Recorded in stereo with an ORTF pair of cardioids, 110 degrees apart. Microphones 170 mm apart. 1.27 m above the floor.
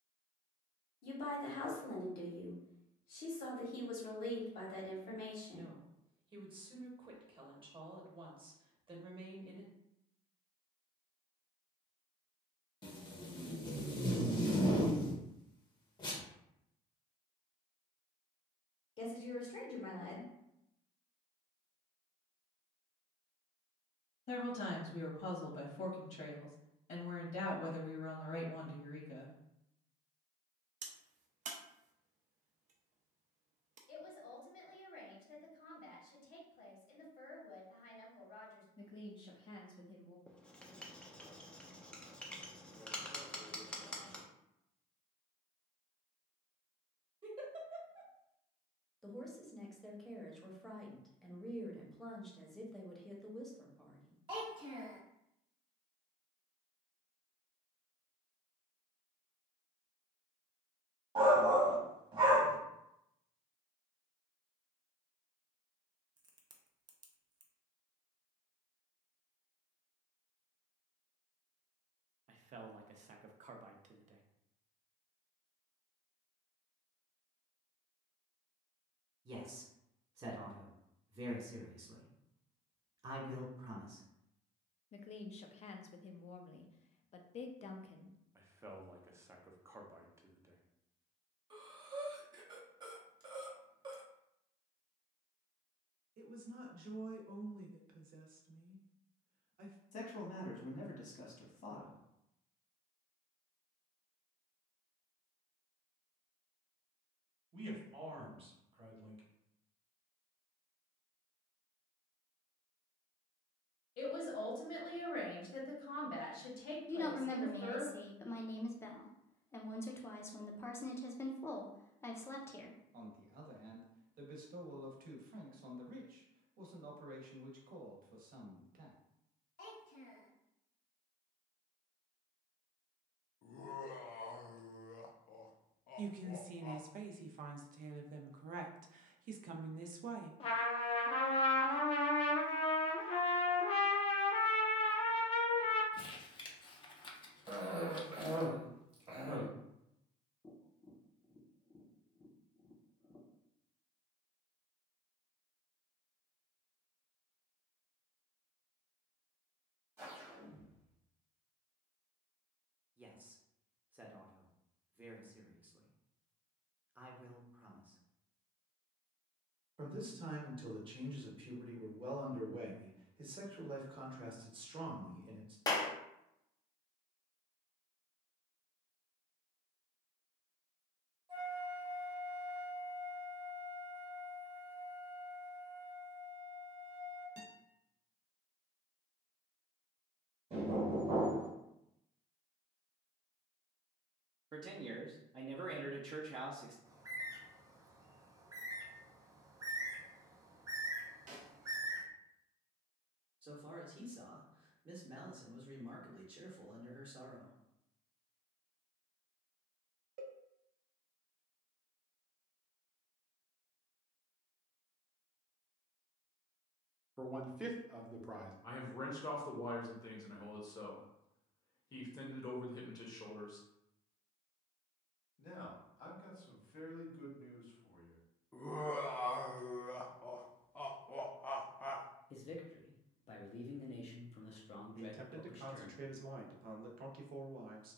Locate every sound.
1.0 s a woman speaking: 70° left, 1.5 m
5.5 s a woman speaking: 30° right, 1.1 m
12.8 s tape being pulled: 30° left, 0.8 m
19.0 s a woman speaking: 45° left, 0.9 m
24.3 s a woman speaking: 55° left, 1.2 m
30.8 s a crack: 50° right, 0.6 m
33.9 s a woman speaking: 65° left, 1.3 m
38.8 s a woman speaking: 35° left, 1.0 m
40.3 s writing: 5° left, 0.5 m
47.2 s a giggle: 35° right, 1.1 m
49.0 s a woman speaking: straight ahead, 0.9 m
54.3 s a child speaking: 30° right, 1.2 m
61.1 s a shout: 30° right, 1.3 m
66.2 s a crack: 25° right, 0.5 m
72.3 s a man speaking: 50° right, 0.6 m
79.2 s a man speaking: 30° right, 1.3 m
84.9 s a woman speaking: 45° left, 0.5 m
88.3 s a man speaking: 15° right, 0.6 m
91.5 s breathing: 25° right, 0.7 m
96.2 s a woman speaking: 65° right, 0.8 m
99.9 s a man speaking: 55° left, 1.2 m
107.5 s a man speaking: 35° right, 1.3 m
114.0 s a woman speaking: 65° left, 1.4 m
116.9 s a woman speaking: 15° left, 0.6 m
122.9 s a man speaking: 60° right, 0.9 m
129.6 s a child speaking: 55° left, 1.2 m
133.4 s laughter: 65° left, 0.5 m
136.0 s a woman speaking: 60° right, 0.5 m
140.4 s a trumpet: 40° left, 0.6 m
145.9 s crumpling: 30° left, 0.6 m
147.5 s a cough: 35° right, 1.3 m
150.4 s tapping: 20° left, 0.7 m
160.0 s a whoosh: 15° right, 1.1 m
163.0 s a man speaking: 10° right, 0.8 m
169.8 s a man speaking: 35° right, 1.0 m
175.7 s a clap: 25° left, 0.5 m
181.3 s a flute: 25° right, 1.1 m
187.4 s a guitar: 55° right, 0.9 m
190.5 s knocking: 40° right, 1.2 m
194.5 s a man speaking: 30° right, 0.6 m
196.8 s a bird: 20° right, 0.5 m
201.3 s a snare drum: 50° right, 0.8 m
203.4 s a man speaking: 35° right, 1.0 m
210.2 s a cowbell: 60° right, 0.5 m
217.2 s a man speaking: 5° right, 0.7 m
218.6 s a man speaking: 25° left, 0.8 m
225.4 s a man speaking: 65° left, 1.3 m
228.5 s laughter: 10° left, 0.6 m
232.3 s a man speaking: 45° left, 0.6 m
234.9 s a man speaking: 65° right, 0.7 m